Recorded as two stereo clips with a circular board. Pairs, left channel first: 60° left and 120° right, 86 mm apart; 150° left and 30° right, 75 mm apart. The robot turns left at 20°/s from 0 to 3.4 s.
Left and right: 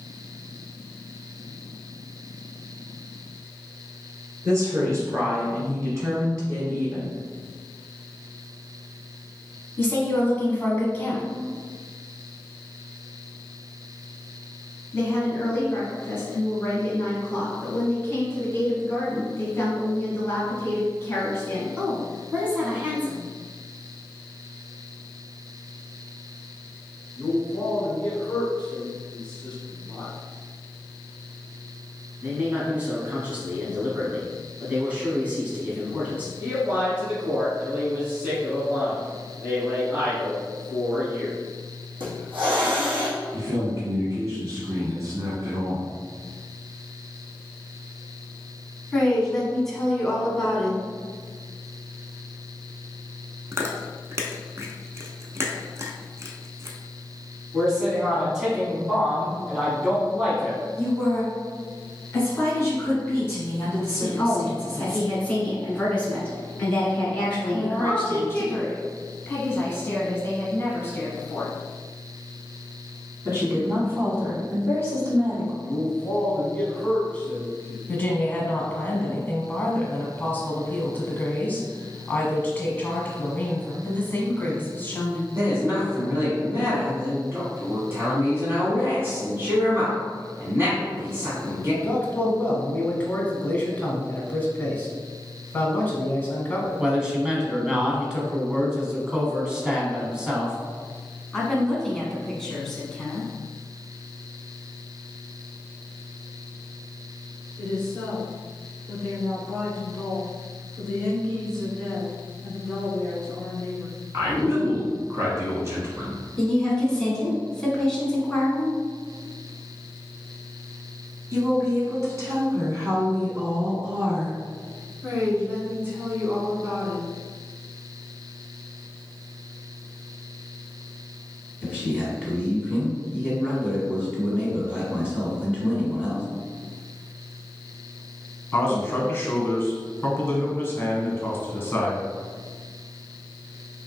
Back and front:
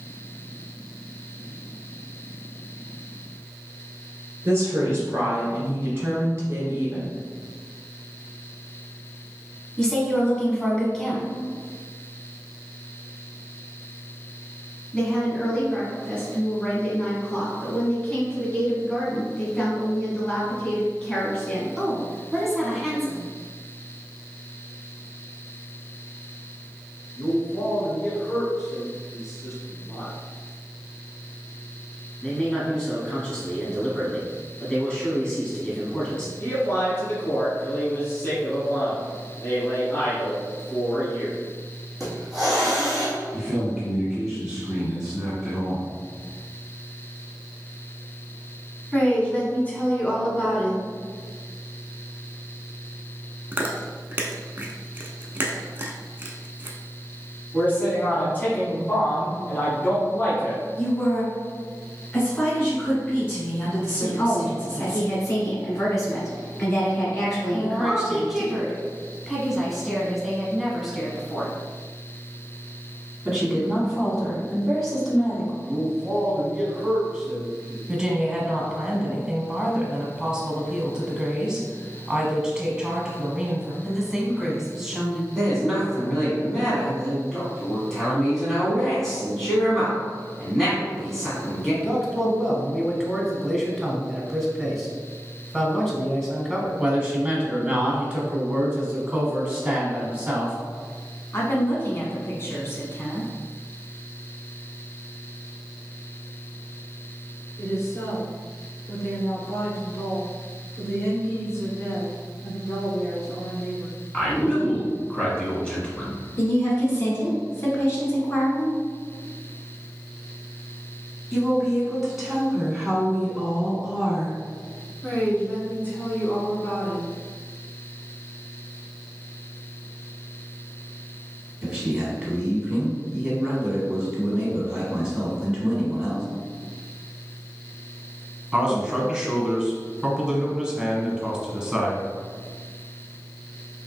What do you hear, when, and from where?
4.5 s a woman speaking: 75° right, 1.8 m
9.8 s a woman speaking: 85° left, 1.2 m
14.9 s a woman speaking: 90° left, 1.2 m
21.8 s a woman speaking: 125° right, 1.0 m
27.1 s a man speaking: 125° left, 1.6 m
32.2 s a man speaking: 150° right, 1.1 m
36.4 s a man speaking: 175° right, 1.3 m
42.0 s a hiss: 115° right, 1.8 m
43.3 s a man speaking: 105° right, 1.9 m
48.9 s a woman speaking: 135° left, 1.2 m
53.5 s chewing: 80° right, 0.6 m
57.5 s a man speaking: 165° left, 1.1 m
60.8 s a woman speaking: 105° left, 1.4 m
64.0 s a woman speaking: 130° left, 1.5 m
67.5 s a woman speaking: 60° left, 1.3 m
73.2 s a woman speaking: 120° right, 1.9 m
75.6 s a man speaking: 30° left, 1.1 m
77.9 s a woman speaking: 40° left, 1.0 m
83.8 s a woman speaking: 50° left, 1.0 m
85.3 s a man speaking: 125° right, 1.7 m
91.8 s a man speaking: 70° left, 1.0 m
96.8 s a man speaking: 65° right, 1.1 m
101.3 s a woman speaking: 140° left, 1.2 m
107.6 s a woman speaking: 145° left, 1.7 m
114.1 s a man speaking: 145° right, 1.5 m
116.4 s a woman speaking: 135° left, 1.4 m
121.3 s a woman speaking: 110° right, 2.0 m
125.0 s a woman speaking: 165° right, 1.5 m
131.6 s a man speaking: 85° right, 1.6 m
138.5 s a man speaking: 50° left, 1.3 m